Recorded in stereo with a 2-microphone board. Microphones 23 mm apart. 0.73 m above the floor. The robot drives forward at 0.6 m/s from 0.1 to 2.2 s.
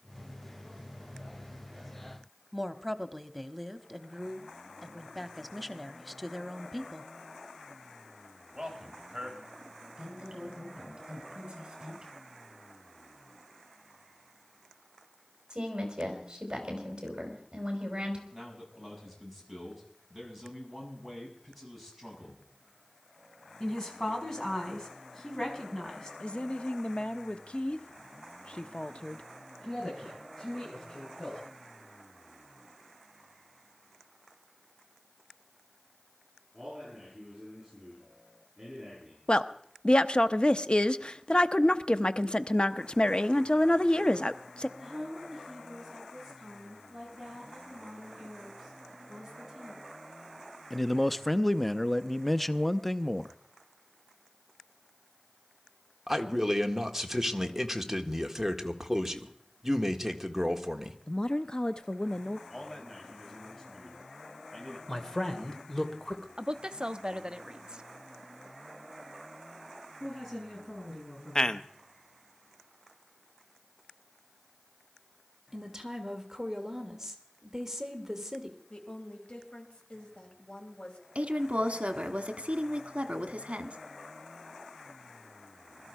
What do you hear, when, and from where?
2.5 s a woman speaking: 5° left (ahead or behind), 1.0 m
8.6 s a man speaking: 25° right (ahead or behind), 4 m
10.0 s a woman speaking: 40° right (ahead or behind), 6.5 m
15.5 s a woman speaking: 35° right (ahead or behind), 4.5 m
18.3 s a man speaking: 5° left (ahead or behind), 6.5 m
23.6 s a woman speaking: 25° left (ahead or behind), 5 m
26.2 s a woman speaking: 60° left (ahead or behind), 1.1 m
29.6 s a man speaking: 25° left (ahead or behind), 8.5 m
36.5 s a man speaking: 20° right (ahead or behind), 9.5 m
39.3 s a woman speaking: 50° left (ahead or behind), 0.7 m
44.8 s a woman speaking: 5° right (ahead or behind), 8.5 m
50.7 s a man speaking: 10° left (ahead or behind), 0.6 m
56.1 s a man speaking: 10° right (ahead or behind), 1.5 m
61.1 s a woman speaking: 40° left (ahead or behind), 0.6 m
62.5 s a man speaking: 20° left (ahead or behind), 5.5 m
64.9 s a man speaking: 25° left (ahead or behind), 2.5 m
66.4 s a woman speaking: 35° right (ahead or behind), 0.8 m
70.0 s a woman speaking: 5° left (ahead or behind), 8 m
71.3 s a man speaking: 40° left (ahead or behind), 0.7 m
75.5 s a woman speaking: 20° right (ahead or behind), 2 m
78.7 s a woman speaking: 75° left (ahead or behind), 3.5 m
81.2 s a woman speaking: 65° right (ahead or behind), 1.4 m